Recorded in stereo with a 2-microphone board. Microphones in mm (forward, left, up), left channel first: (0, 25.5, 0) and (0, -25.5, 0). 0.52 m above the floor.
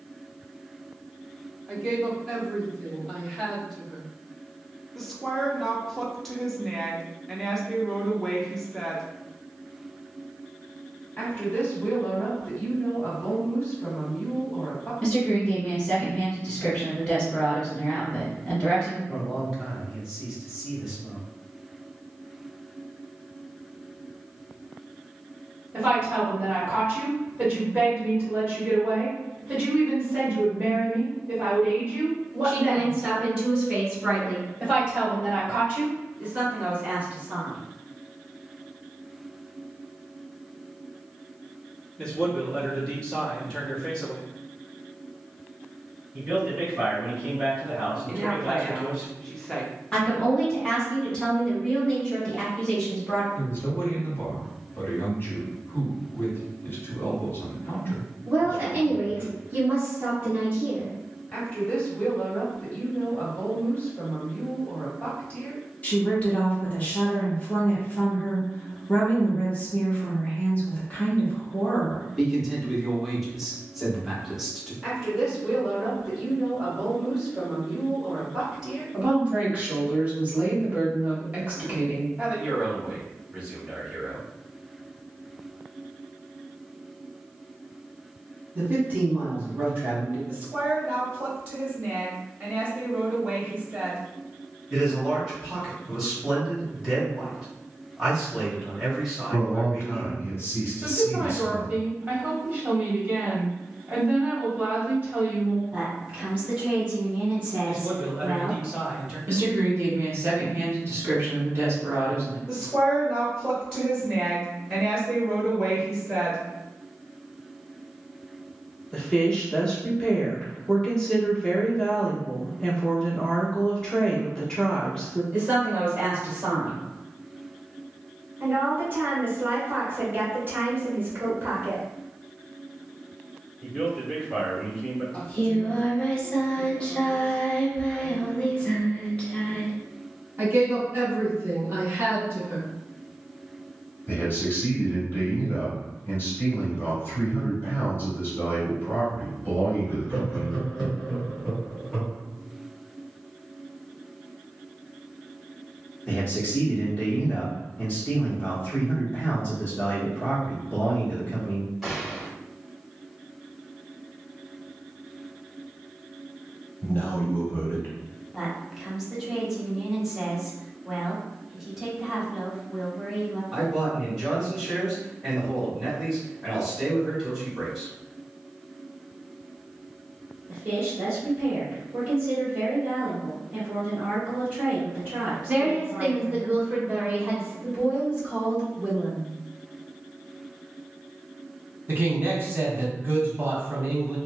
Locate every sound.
1.7 s a woman speaking: 5° right (ahead or behind), 1.6 m
5.0 s a woman speaking: 5° left (ahead or behind), 0.6 m
11.2 s a woman speaking: 35° left (ahead or behind), 1.3 m
15.0 s a woman speaking: 15° left (ahead or behind), 1.6 m
19.1 s a man speaking: centre (ahead or behind), 1.3 m
25.7 s a woman speaking: 20° right (ahead or behind), 1.3 m
32.4 s a woman speaking: 10° right (ahead or behind), 0.9 m
34.6 s a woman speaking: 30° right (ahead or behind), 1.8 m
36.2 s a woman speaking: 30° right (ahead or behind), 1.2 m
42.0 s a man speaking: 20° left (ahead or behind), 1.2 m
46.1 s a man speaking: 25° right (ahead or behind), 1.8 m
48.1 s a woman speaking: 10° left (ahead or behind), 0.7 m
49.9 s a woman speaking: 15° left (ahead or behind), 1.4 m
53.3 s a man speaking: 40° left (ahead or behind), 1.4 m
58.2 s a woman speaking: 30° right (ahead or behind), 0.8 m
61.3 s a woman speaking: 25° left (ahead or behind), 1.4 m
65.8 s a woman speaking: 30° left (ahead or behind), 1.1 m
72.2 s a man speaking: centre (ahead or behind), 0.8 m
74.8 s a woman speaking: 10° right (ahead or behind), 1.9 m
78.9 s a woman speaking: 25° right (ahead or behind), 1.2 m
82.2 s a man speaking: 15° right (ahead or behind), 1.2 m
88.5 s a man speaking: 25° right (ahead or behind), 1.3 m
90.3 s a woman speaking: 25° right (ahead or behind), 1.0 m
94.7 s a man speaking: 10° right (ahead or behind), 2.0 m
99.3 s a man speaking: 45° left (ahead or behind), 1.8 m
100.8 s a woman speaking: 30° right (ahead or behind), 1.3 m
105.7 s a woman speaking: 20° right (ahead or behind), 1.9 m
107.7 s a man speaking: 5° right (ahead or behind), 0.9 m
109.3 s a woman speaking: 55° right (ahead or behind), 1.5 m
112.5 s a woman speaking: 15° right (ahead or behind), 1.6 m
118.9 s a woman speaking: 15° left (ahead or behind), 0.9 m
125.3 s a woman speaking: 40° right (ahead or behind), 1.5 m
128.4 s a woman speaking: 40° right (ahead or behind), 1.4 m
133.6 s a man speaking: 15° left (ahead or behind), 0.9 m
135.1 s singing: 20° left (ahead or behind), 0.6 m
140.4 s a woman speaking: 50° right (ahead or behind), 1.7 m
144.1 s a man speaking: 45° left (ahead or behind), 1.6 m
149.9 s laughter: 5° right (ahead or behind), 2.0 m
156.1 s a man speaking: 25° left (ahead or behind), 0.9 m
161.8 s a gunshot: centre (ahead or behind), 1.6 m
166.8 s a man speaking: 45° left (ahead or behind), 1.1 m
168.3 s a woman speaking: 5° right (ahead or behind), 1.1 m
173.5 s a man speaking: centre (ahead or behind), 1.8 m
180.5 s a woman speaking: 25° right (ahead or behind), 1.5 m
185.5 s a woman speaking: 25° right (ahead or behind), 0.7 m
187.6 s a woman speaking: 25° right (ahead or behind), 1.4 m
191.9 s a man speaking: 40° right (ahead or behind), 1.0 m